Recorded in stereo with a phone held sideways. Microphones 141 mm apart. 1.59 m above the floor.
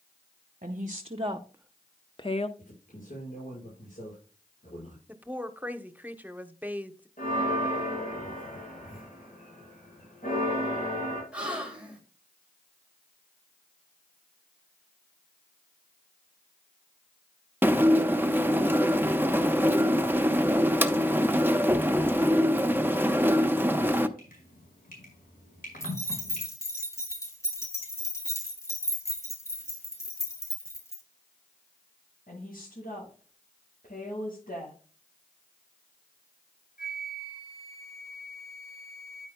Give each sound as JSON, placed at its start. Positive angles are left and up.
{"t": 0.6, "sound": "a woman speaking", "side_deg": -60, "distance_m": 1.1}
{"t": 2.6, "sound": "a man speaking", "side_deg": 65, "distance_m": 5.5}
{"t": 5.1, "sound": "a woman speaking", "side_deg": -10, "distance_m": 0.8}
{"t": 7.2, "sound": "a bell", "side_deg": 65, "distance_m": 6.5}
{"t": 11.3, "sound": "a gasp", "side_deg": -10, "distance_m": 2.5}
{"t": 17.6, "sound": "dishes clattering", "side_deg": -15, "distance_m": 0.6}
{"t": 24.2, "sound": "dripping", "side_deg": 80, "distance_m": 4.5}
{"t": 25.8, "sound": "keys jangling", "side_deg": 20, "distance_m": 4.5}
{"t": 32.3, "sound": "a woman speaking", "side_deg": 75, "distance_m": 7.5}
{"t": 36.8, "sound": "a flute", "side_deg": 75, "distance_m": 7.0}